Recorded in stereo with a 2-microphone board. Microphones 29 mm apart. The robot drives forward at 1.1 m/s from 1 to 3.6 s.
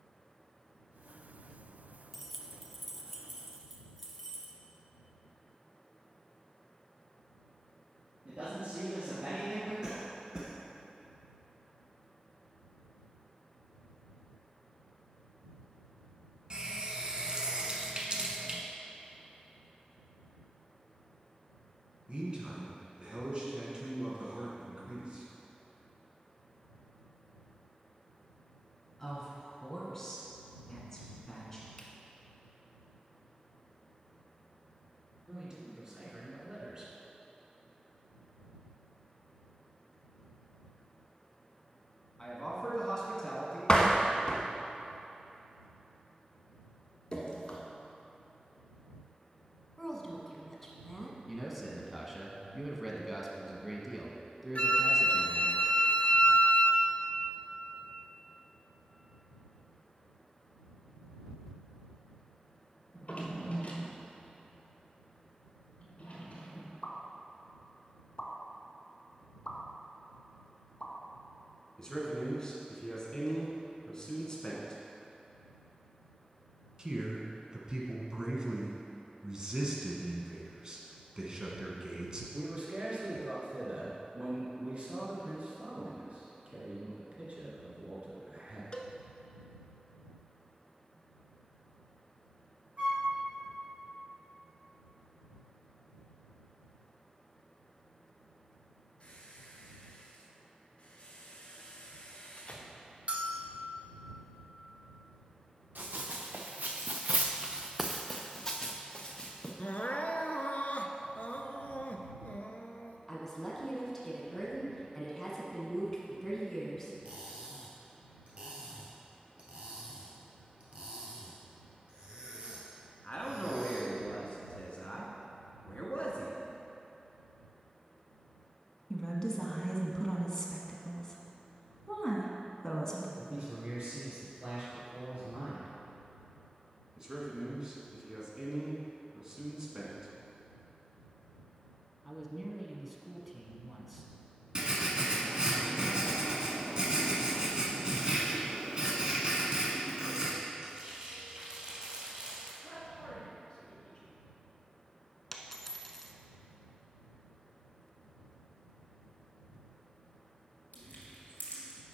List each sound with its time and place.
2.1 s keys jangling: 5° right (ahead or behind), 0.8 m; by 4.5 s centre (ahead or behind), 1.3 m
8.2 s a man speaking: 60° right (ahead or behind), 2.5 m
9.8 s a cough: 30° right (ahead or behind), 1.1 m
16.5 s a running tap: 30° right (ahead or behind), 0.9 m
22.1 s a man speaking: 40° right (ahead or behind), 1.9 m
29.0 s a woman speaking: 15° left (ahead or behind), 2 m
31.8 s a finger snap: 25° left (ahead or behind), 1.1 m
35.3 s a man speaking: 25° right (ahead or behind), 2 m
42.2 s a man speaking: 20° left (ahead or behind), 1.7 m
43.7 s a door slam: 30° left (ahead or behind), 1.1 m
47.1 s dripping: 35° left (ahead or behind), 1.4 m
49.8 s a woman speaking: 10° left (ahead or behind), 1.1 m
51.3 s a man speaking: 5° right (ahead or behind), 1.0 m
54.5 s a flute: 55° left (ahead or behind), 0.6 m
62.9 s a drawer: 50° left (ahead or behind), 1.3 m
66.8 s a pop: 45° left (ahead or behind), 1.0 m
71.8 s a man speaking: 20° left (ahead or behind), 1.7 m
76.8 s a man speaking: 30° right (ahead or behind), 1.2 m
82.3 s a man speaking: 45° right (ahead or behind), 2.0 m
88.7 s a cowbell: 35° left (ahead or behind), 0.7 m
92.8 s a flute: 45° right (ahead or behind), 2.5 m
99.0 s a squeak: 40° left (ahead or behind), 1.4 m
103.1 s a bell: 45° right (ahead or behind), 0.7 m
105.8 s running footsteps: 85° right, 1.6 m; by 109.5 s 30° left (ahead or behind), 1.9 m
109.6 s crying: 65° left (ahead or behind), 0.5 m
113.1 s a woman speaking: 10° left (ahead or behind), 1.8 m
117.0 s cutlery clinking: 45° right (ahead or behind), 1.8 m
123.0 s a man speaking: 45° left (ahead or behind), 1.4 m
128.9 s a woman speaking: 15° left (ahead or behind), 1.1 m
133.2 s a man speaking: 50° right (ahead or behind), 2.5 m
137.0 s a man speaking: 30° right (ahead or behind), 1.5 m
142.0 s a man speaking: 10° right (ahead or behind), 1.1 m
144.6 s writing: 30° right (ahead or behind), 1.4 m
150.6 s frying: 35° right (ahead or behind), 2 m
152.6 s a man speaking: 30° left (ahead or behind), 2.5 m
155.3 s a dropped coin: centre (ahead or behind), 0.7 m
160.7 s crushing: 65° left (ahead or behind), 2.5 m